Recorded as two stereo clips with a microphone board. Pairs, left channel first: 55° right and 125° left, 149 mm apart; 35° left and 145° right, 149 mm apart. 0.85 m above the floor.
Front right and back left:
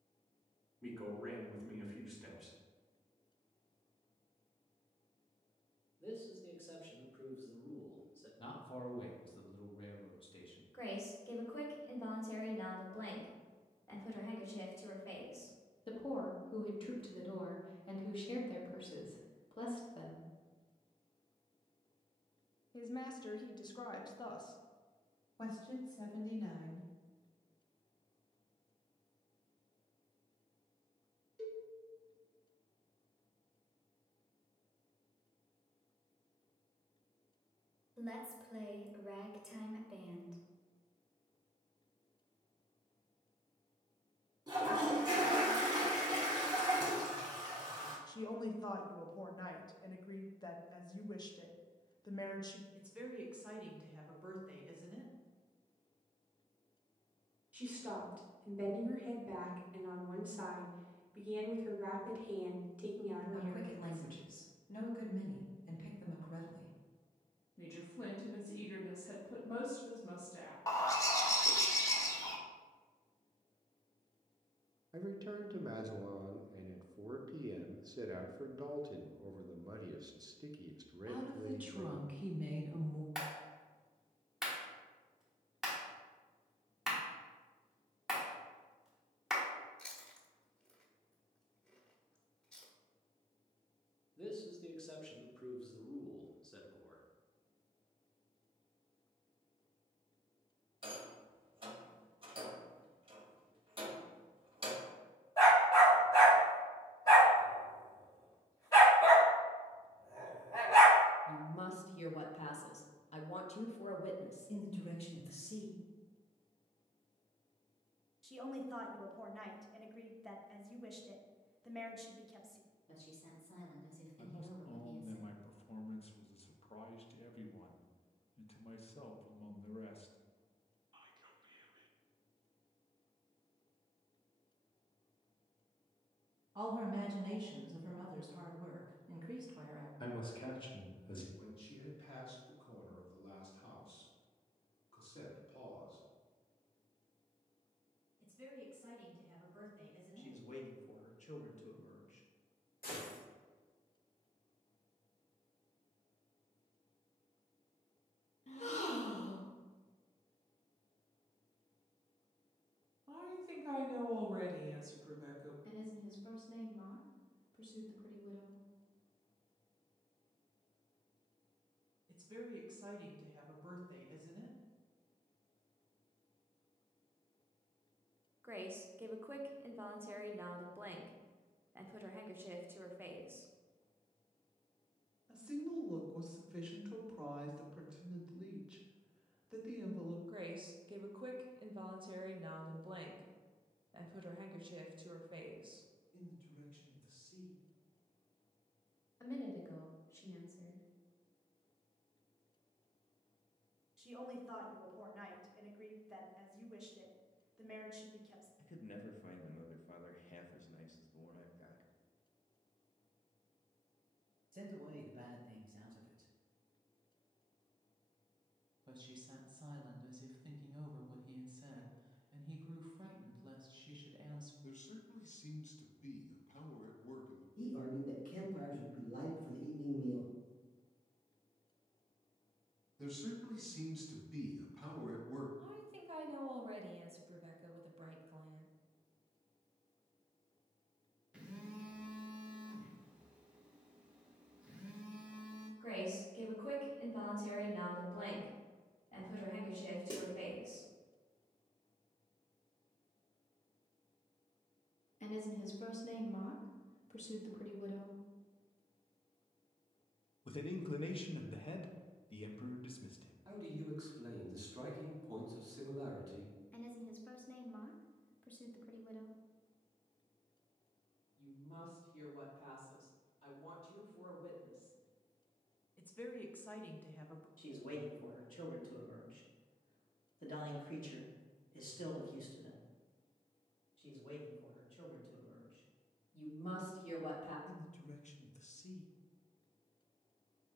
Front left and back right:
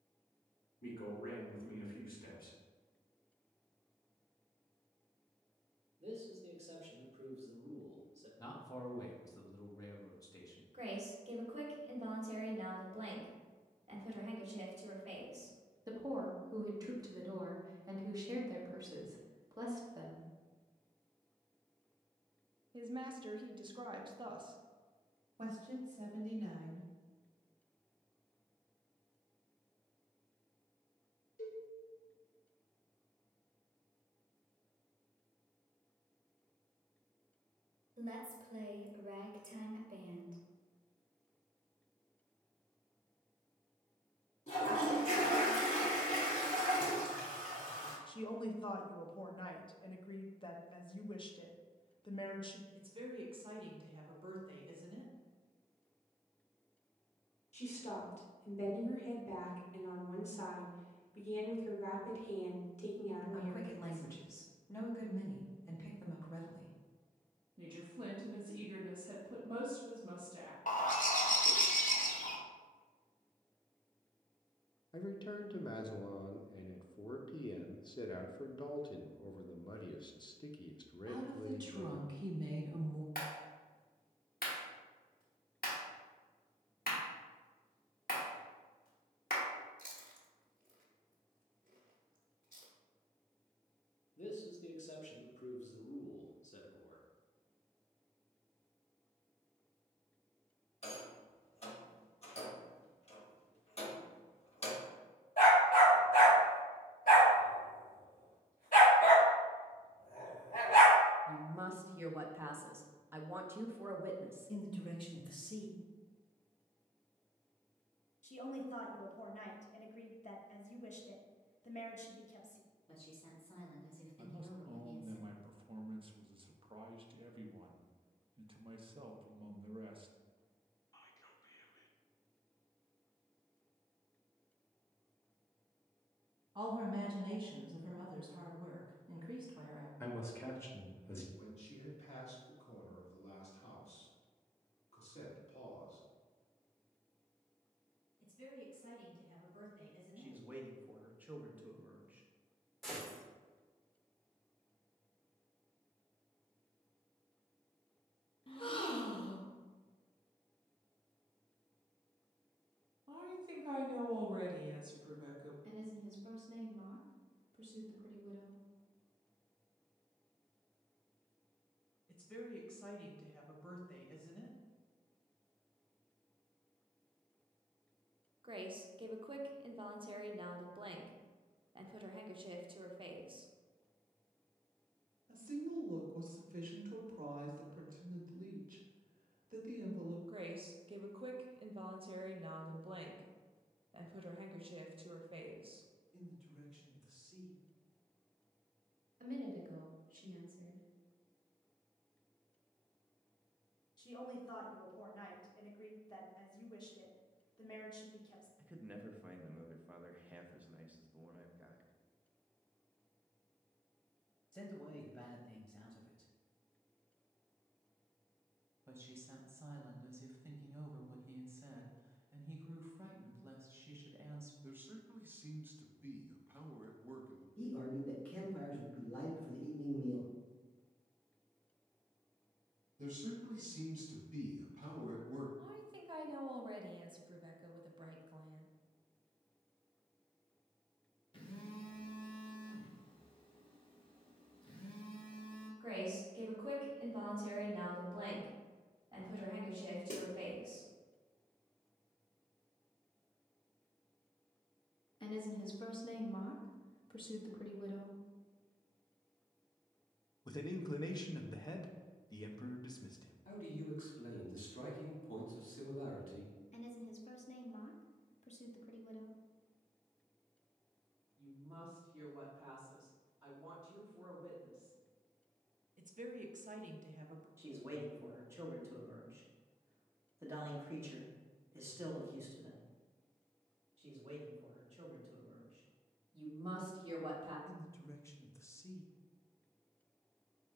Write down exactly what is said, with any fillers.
Miko ran with me a few steps. This is the exception that proves the rule. That not far away was the little railroad station. Grace gave a quick, involuntary nod of blank, and put her handkerchief to her face. The poor, who had trooped to the door, and who shared their purses, blessed them. His master he describes thus. Question seventy-nine. Let's play Ragtime Band. She only thought you a poor knight, and agreed that, as you wished it, the marriage should... It's very exciting to have a birthday, isn't it? She stopped, and bending her head back and on one side, began with her rapid hand taking out her hair. Quick at languages. Know a good many, and pick them up readily. Major Flint, in his eagerness, had put most of his mustache. I returned to Mazalon, and at four p m set out for Dalton over the muddiest, stickiest red clay. Out of the trunk he made a move. This is the exception that proves the rule, said Moore. Hear what passes. I want you for a witness. In the direction of the sea. She only thought you a poor knight, and agreed that, as you wished it, the marriage should be kept secret. But she sat silent, as if thinking over it. I must own that my performance was a surprise to everyone, and to myself among the rest. I don't believe it. All her imaginations of her mother's hard work increased by her effort. I must catch him as he, when she had passed the corner of the last house. Cosette paused. It's very exciting to have a birthday, isn't it? She is waiting for her children to emerge. I think I know already, answered Rebecca. And isn't his first name Mark? Pursued the pretty widow. It's very exciting to have a birthday, isn't it? Grace gave a quick, involuntary nod of blank, and put her handkerchief to her face. A single look was sufficient to apprise the pertinent leech that the envelope... Grace gave a quick, involuntary nod of blank, and put her handkerchief to her face. In the direction of the sea. A minute ago, she answered. She only thought you a poor knight, and agreed that, as you wished it, the marriage should be kept. I could never find another father half as nice as the one I've got. Send away the bad names out of it. But she sat silent, as if thinking over what he had said, and he grew frightened lest she should answer. There certainly seems to be a power at work. He argued that campfires would be light for the evening meal. There certainly seems to be a power at work. I think I know already, answered Rebecca with a bright glance. Grace gave a quick, involuntary nod of blank, and put her handkerchief to her face. And isn't his first name Mark? Pursued the pretty widow. With an inclination of the head, the Emperor dismissed him. How do you explain the striking points of similarity? And isn't his first name Mark? Pursued the pretty widow. You must hear what passes. I want you for a witness. It's very exciting to have a... She is waiting for her children to emerge. The dying creature is still of use to them. She is waiting for her children to emerge. You must hear what passes. In the direction of the sea.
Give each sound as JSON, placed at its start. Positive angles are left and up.
{"t": 0.8, "sound": "a man speaking", "azimuth_deg": 35, "distance_m": 1.5}
{"t": 6.0, "sound": "a man speaking", "azimuth_deg": -130, "distance_m": 1.3}
{"t": 8.4, "sound": "a man speaking", "azimuth_deg": -25, "distance_m": 0.9}
{"t": 10.7, "sound": "a woman speaking", "azimuth_deg": -120, "distance_m": 1.2}
{"t": 15.9, "sound": "a woman speaking", "azimuth_deg": -90, "distance_m": 1.1}
{"t": 22.7, "sound": "a woman speaking", "azimuth_deg": -105, "distance_m": 0.6}
{"t": 25.4, "sound": "a woman speaking", "azimuth_deg": -120, "distance_m": 1.3}
{"t": 31.4, "sound": "a cowbell", "azimuth_deg": 35, "distance_m": 1.4}
{"t": 38.0, "sound": "a woman speaking", "azimuth_deg": -150, "distance_m": 1.1}
{"t": 44.5, "sound": "a toilet flushing", "azimuth_deg": 65, "distance_m": 1.3}
{"t": 48.1, "sound": "a woman speaking", "azimuth_deg": -5, "distance_m": 0.6}
{"t": 52.8, "sound": "a woman speaking", "azimuth_deg": -160, "distance_m": 0.9}
{"t": 57.5, "sound": "a woman speaking", "azimuth_deg": 45, "distance_m": 1.1}
{"t": 63.3, "sound": "a woman speaking", "azimuth_deg": -35, "distance_m": 1.1}
{"t": 67.6, "sound": "a woman speaking", "azimuth_deg": -110, "distance_m": 0.9}
{"t": 70.7, "sound": "a bird", "azimuth_deg": 10, "distance_m": 0.6}
{"t": 74.9, "sound": "a man speaking", "azimuth_deg": 75, "distance_m": 0.5}
{"t": 81.1, "sound": "a woman speaking", "azimuth_deg": -165, "distance_m": 0.7}
{"t": 83.2, "sound": "a clap", "azimuth_deg": 35, "distance_m": 1.2}
{"t": 89.8, "sound": "chewing", "azimuth_deg": -140, "distance_m": 0.9}
{"t": 94.2, "sound": "a man speaking", "azimuth_deg": 30, "distance_m": 0.8}
{"t": 100.8, "sound": "a rattle", "azimuth_deg": 75, "distance_m": 0.8}
{"t": 105.4, "sound": "a dog barking", "azimuth_deg": 10, "distance_m": 1.8}
{"t": 111.3, "sound": "a woman speaking", "azimuth_deg": -75, "distance_m": 0.7}
{"t": 114.5, "sound": "a man speaking", "azimuth_deg": -20, "distance_m": 1.2}
{"t": 118.2, "sound": "a woman speaking", "azimuth_deg": 35, "distance_m": 0.8}
{"t": 122.9, "sound": "a woman speaking", "azimuth_deg": -15, "distance_m": 1.4}
{"t": 124.2, "sound": "a man speaking", "azimuth_deg": -95, "distance_m": 0.6}
{"t": 130.9, "sound": "whispering", "azimuth_deg": 85, "distance_m": 0.5}
{"t": 136.6, "sound": "a woman speaking", "azimuth_deg": 175, "distance_m": 1.0}
{"t": 140.0, "sound": "a man speaking", "azimuth_deg": -30, "distance_m": 0.9}
{"t": 141.3, "sound": "a man speaking", "azimuth_deg": -5, "distance_m": 1.5}
{"t": 148.2, "sound": "a woman speaking", "azimuth_deg": 50, "distance_m": 2.0}
{"t": 150.2, "sound": "a man speaking", "azimuth_deg": -70, "distance_m": 0.9}
{"t": 152.8, "sound": "a gunshot", "azimuth_deg": -55, "distance_m": 1.4}
{"t": 158.5, "sound": "a gasp", "azimuth_deg": -20, "distance_m": 0.5}
{"t": 163.1, "sound": "a woman speaking", "azimuth_deg": 175, "distance_m": 1.1}
{"t": 165.6, "sound": "a woman speaking", "azimuth_deg": -100, "distance_m": 1.4}
{"t": 172.1, "sound": "a woman speaking", "azimuth_deg": 110, "distance_m": 0.9}
{"t": 178.4, "sound": "a woman speaking", "azimuth_deg": -170, "distance_m": 0.6}
{"t": 185.3, "sound": "a woman speaking", "azimuth_deg": -155, "distance_m": 0.9}
{"t": 190.3, "sound": "a woman speaking", "azimuth_deg": 170, "distance_m": 0.7}
{"t": 196.1, "sound": "a man speaking", "azimuth_deg": -60, "distance_m": 2.0}
{"t": 199.2, "sound": "a woman speaking", "azimuth_deg": -125, "distance_m": 1.1}
{"t": 204.0, "sound": "a woman speaking", "azimuth_deg": 40, "distance_m": 0.9}
{"t": 208.6, "sound": "a man speaking", "azimuth_deg": -70, "distance_m": 0.6}
{"t": 214.5, "sound": "a man speaking", "azimuth_deg": 105, "distance_m": 0.7}
{"t": 218.9, "sound": "a woman speaking", "azimuth_deg": 155, "distance_m": 0.8}
{"t": 224.6, "sound": "a man speaking", "azimuth_deg": -75, "distance_m": 0.7}
{"t": 227.6, "sound": "a man speaking", "azimuth_deg": -45, "distance_m": 1.6}
{"t": 233.0, "sound": "a man speaking", "azimuth_deg": -145, "distance_m": 1.4}
{"t": 235.6, "sound": "a woman speaking", "azimuth_deg": 160, "distance_m": 0.7}
{"t": 241.3, "sound": "a phone buzzing", "azimuth_deg": 45, "distance_m": 0.8}
{"t": 245.8, "sound": "a woman speaking", "azimuth_deg": -80, "distance_m": 2.0}
{"t": 250.1, "sound": "a snare drum", "azimuth_deg": 5, "distance_m": 1.4}
{"t": 255.2, "sound": "a woman speaking", "azimuth_deg": -20, "distance_m": 1.0}
{"t": 260.4, "sound": "a man speaking", "azimuth_deg": -20, "distance_m": 0.5}
{"t": 263.4, "sound": "a man speaking", "azimuth_deg": 60, "distance_m": 1.5}
{"t": 266.7, "sound": "a woman speaking", "azimuth_deg": 20, "distance_m": 0.7}
{"t": 271.4, "sound": "a woman speaking", "azimuth_deg": -65, "distance_m": 1.8}
{"t": 276.0, "sound": "a woman speaking", "azimuth_deg": -135, "distance_m": 0.6}
{"t": 277.6, "sound": "a man speaking", "azimuth_deg": -75, "distance_m": 1.3}
{"t": 284.0, "sound": "a man speaking", "azimuth_deg": -95, "distance_m": 1.5}
{"t": 286.3, "sound": "a woman speaking", "azimuth_deg": -90, "distance_m": 1.6}
{"t": 287.7, "sound": "a man speaking", "azimuth_deg": -35, "distance_m": 0.6}